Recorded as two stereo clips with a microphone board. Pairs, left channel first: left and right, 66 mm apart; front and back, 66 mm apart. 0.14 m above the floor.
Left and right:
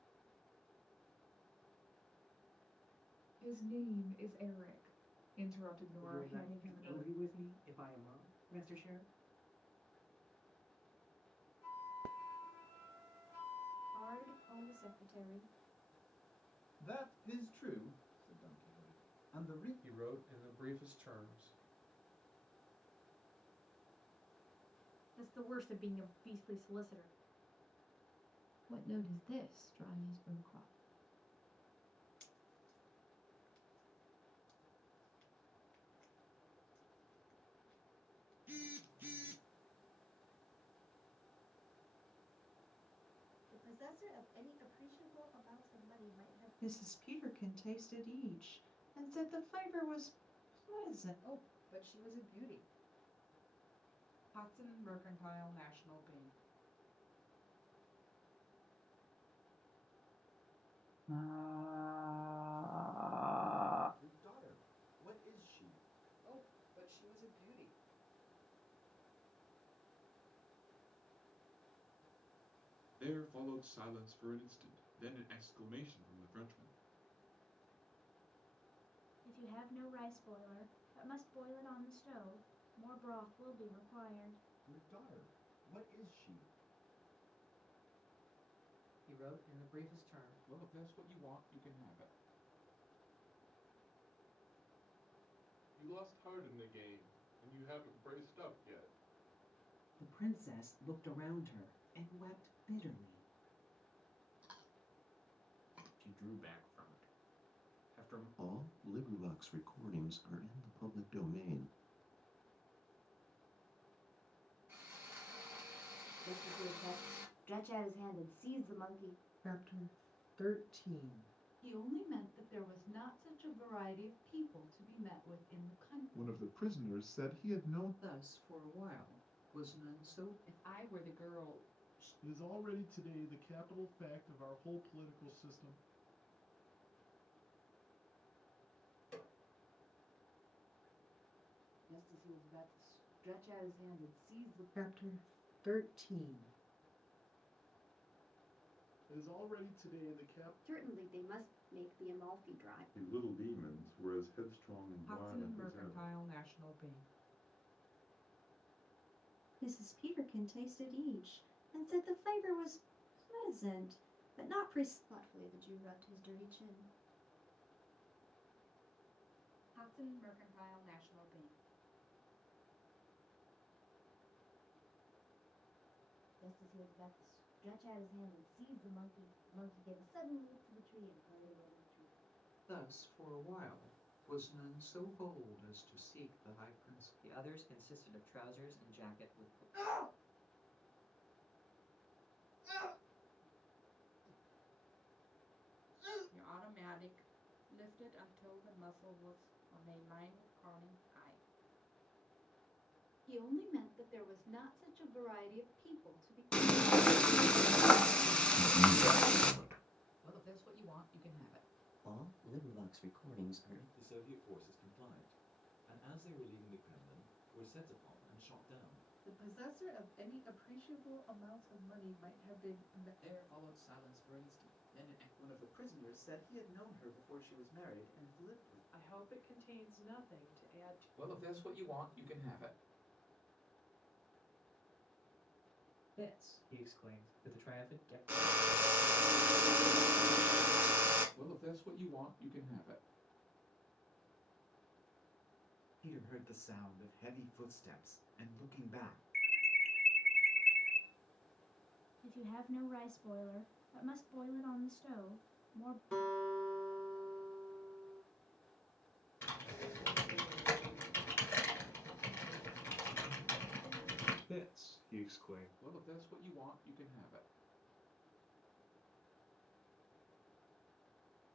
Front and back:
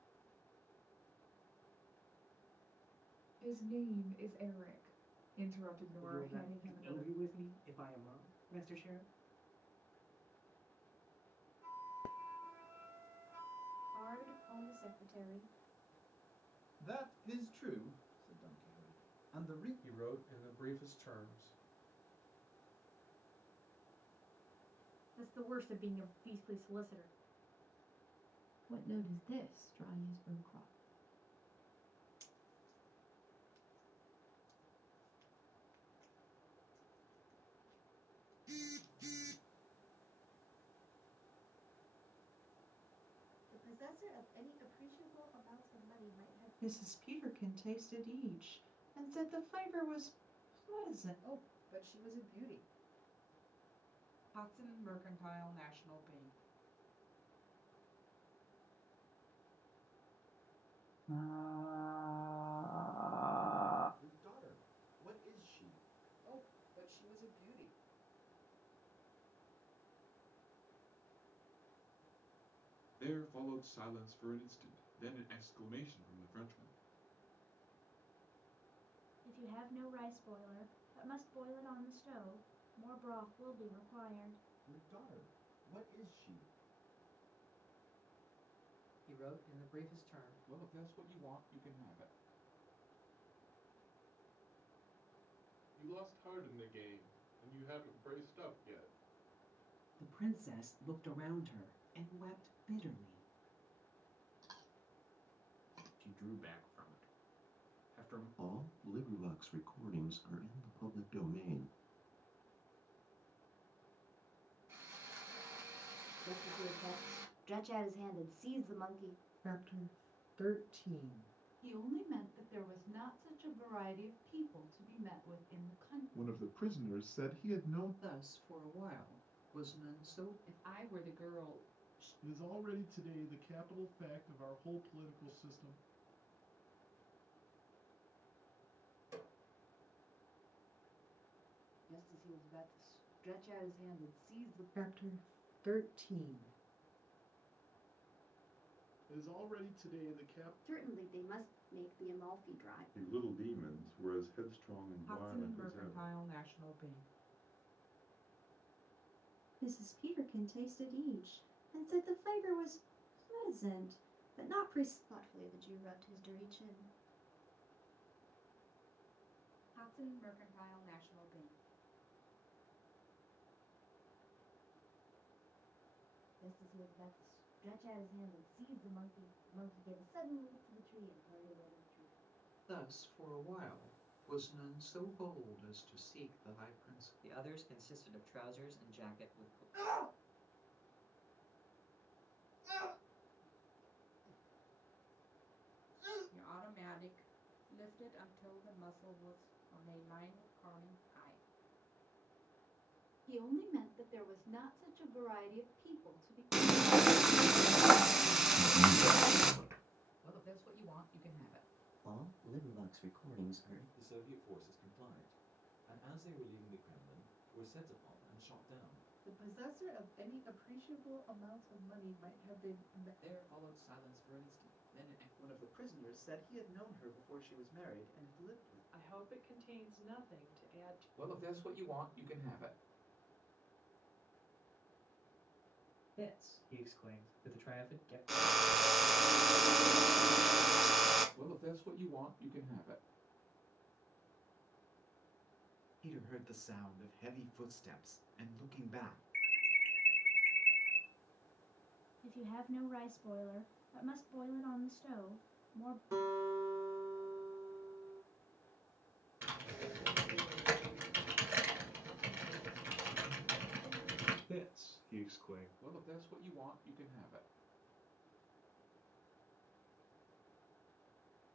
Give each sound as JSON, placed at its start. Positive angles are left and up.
{"t": 3.4, "sound": "a woman speaking", "azimuth_deg": -100, "distance_m": 1.5}
{"t": 6.0, "sound": "a man speaking", "azimuth_deg": -75, "distance_m": 1.6}
{"t": 11.6, "sound": "a flute", "azimuth_deg": -150, "distance_m": 2.5}
{"t": 13.9, "sound": "a woman speaking", "azimuth_deg": -135, "distance_m": 1.5}
{"t": 16.8, "sound": "a man speaking", "azimuth_deg": 80, "distance_m": 1.1}
{"t": 19.8, "sound": "a man speaking", "azimuth_deg": -20, "distance_m": 1.7}
{"t": 25.2, "sound": "a woman speaking", "azimuth_deg": 180, "distance_m": 1.5}
{"t": 28.7, "sound": "a woman speaking", "azimuth_deg": 15, "distance_m": 1.2}
{"t": 32.2, "sound": "a pop", "azimuth_deg": 160, "distance_m": 3.0}
{"t": 38.5, "sound": "a phone buzzing", "azimuth_deg": -145, "distance_m": 0.6}
{"t": 43.5, "sound": "a woman speaking", "azimuth_deg": -140, "distance_m": 2.5}
{"t": 46.6, "sound": "a woman speaking", "azimuth_deg": 140, "distance_m": 1.1}
{"t": 51.2, "sound": "a woman speaking", "azimuth_deg": 155, "distance_m": 2.0}
{"t": 54.3, "sound": "a woman speaking", "azimuth_deg": 70, "distance_m": 1.6}
{"t": 61.1, "sound": "frying", "azimuth_deg": -10, "distance_m": 0.5}
{"t": 64.0, "sound": "a man speaking", "azimuth_deg": 125, "distance_m": 1.6}
{"t": 66.2, "sound": "a woman speaking", "azimuth_deg": -145, "distance_m": 2.5}
{"t": 73.0, "sound": "a man speaking", "azimuth_deg": -30, "distance_m": 1.3}
{"t": 79.2, "sound": "a woman speaking", "azimuth_deg": 155, "distance_m": 1.1}
{"t": 84.7, "sound": "a man speaking", "azimuth_deg": 165, "distance_m": 2.5}
{"t": 89.1, "sound": "a man speaking", "azimuth_deg": -50, "distance_m": 1.4}
{"t": 90.5, "sound": "a woman speaking", "azimuth_deg": 155, "distance_m": 2.5}
{"t": 95.8, "sound": "a man speaking", "azimuth_deg": -150, "distance_m": 2.0}
{"t": 100.0, "sound": "a woman speaking", "azimuth_deg": 80, "distance_m": 2.0}
{"t": 104.4, "sound": "chewing", "azimuth_deg": -160, "distance_m": 0.8}
{"t": 106.0, "sound": "a man speaking", "azimuth_deg": 170, "distance_m": 1.5}
{"t": 108.4, "sound": "a man speaking", "azimuth_deg": 0, "distance_m": 1.1}
{"t": 114.7, "sound": "sawing", "azimuth_deg": -145, "distance_m": 3.0}
{"t": 116.3, "sound": "a woman speaking", "azimuth_deg": 90, "distance_m": 1.2}
{"t": 119.4, "sound": "a woman speaking", "azimuth_deg": 165, "distance_m": 1.0}
{"t": 121.6, "sound": "a woman speaking", "azimuth_deg": 150, "distance_m": 1.9}
{"t": 126.1, "sound": "a man speaking", "azimuth_deg": 20, "distance_m": 1.2}
{"t": 128.0, "sound": "a woman speaking", "azimuth_deg": -135, "distance_m": 1.3}
{"t": 130.5, "sound": "a woman speaking", "azimuth_deg": 135, "distance_m": 1.8}
{"t": 132.2, "sound": "a man speaking", "azimuth_deg": 140, "distance_m": 2.0}
{"t": 139.1, "sound": "a snare drum", "azimuth_deg": 165, "distance_m": 2.0}
{"t": 141.9, "sound": "a woman speaking", "azimuth_deg": -70, "distance_m": 1.2}
{"t": 144.8, "sound": "a woman speaking", "azimuth_deg": -170, "distance_m": 1.0}
{"t": 149.1, "sound": "a man speaking", "azimuth_deg": 95, "distance_m": 1.4}
{"t": 150.7, "sound": "a woman speaking", "azimuth_deg": -25, "distance_m": 1.4}
{"t": 152.9, "sound": "a man speaking", "azimuth_deg": 65, "distance_m": 1.4}
{"t": 155.1, "sound": "a woman speaking", "azimuth_deg": 20, "distance_m": 1.4}
{"t": 159.6, "sound": "a woman speaking", "azimuth_deg": -170, "distance_m": 1.9}
{"t": 165.1, "sound": "a woman speaking", "azimuth_deg": -115, "distance_m": 1.1}
{"t": 169.8, "sound": "a woman speaking", "azimuth_deg": -15, "distance_m": 2.0}
{"t": 176.4, "sound": "a woman speaking", "azimuth_deg": 175, "distance_m": 1.4}
{"t": 182.7, "sound": "a woman speaking", "azimuth_deg": 65, "distance_m": 1.7}
{"t": 187.2, "sound": "a man speaking", "azimuth_deg": 75, "distance_m": 1.1}
{"t": 189.7, "sound": "a shout", "azimuth_deg": -155, "distance_m": 2.5}
{"t": 196.3, "sound": "a woman speaking", "azimuth_deg": -20, "distance_m": 1.9}
{"t": 203.3, "sound": "a woman speaking", "azimuth_deg": 175, "distance_m": 2.5}
{"t": 206.5, "sound": "frying", "azimuth_deg": 110, "distance_m": 0.5}
{"t": 208.5, "sound": "a man speaking", "azimuth_deg": -140, "distance_m": 2.5}
{"t": 210.2, "sound": "a woman speaking", "azimuth_deg": 20, "distance_m": 1.7}
{"t": 212.0, "sound": "a man speaking", "azimuth_deg": -165, "distance_m": 2.0}
{"t": 214.0, "sound": "a man speaking", "azimuth_deg": 160, "distance_m": 2.5}
{"t": 219.2, "sound": "a woman speaking", "azimuth_deg": 155, "distance_m": 1.4}
{"t": 223.2, "sound": "a man speaking", "azimuth_deg": 175, "distance_m": 1.6}
{"t": 225.4, "sound": "a man speaking", "azimuth_deg": 65, "distance_m": 1.4}
{"t": 228.9, "sound": "a woman speaking", "azimuth_deg": 125, "distance_m": 1.5}
{"t": 231.2, "sound": "a woman speaking", "azimuth_deg": -150, "distance_m": 2.0}
{"t": 236.2, "sound": "a man speaking", "azimuth_deg": 35, "distance_m": 1.7}
{"t": 238.3, "sound": "a drill", "azimuth_deg": -95, "distance_m": 0.7}
{"t": 241.4, "sound": "a woman speaking", "azimuth_deg": 175, "distance_m": 1.3}
{"t": 246.0, "sound": "a man speaking", "azimuth_deg": 80, "distance_m": 1.5}
{"t": 249.3, "sound": "an alarm", "azimuth_deg": 10, "distance_m": 1.3}
{"t": 252.2, "sound": "a woman speaking", "azimuth_deg": 35, "distance_m": 1.0}
{"t": 256.1, "sound": "a guitar", "azimuth_deg": 165, "distance_m": 2.0}
{"t": 259.4, "sound": "typing on a keyboard", "azimuth_deg": 135, "distance_m": 1.4}
{"t": 264.5, "sound": "a man speaking", "azimuth_deg": -170, "distance_m": 1.1}
{"t": 265.8, "sound": "a woman speaking", "azimuth_deg": 145, "distance_m": 1.2}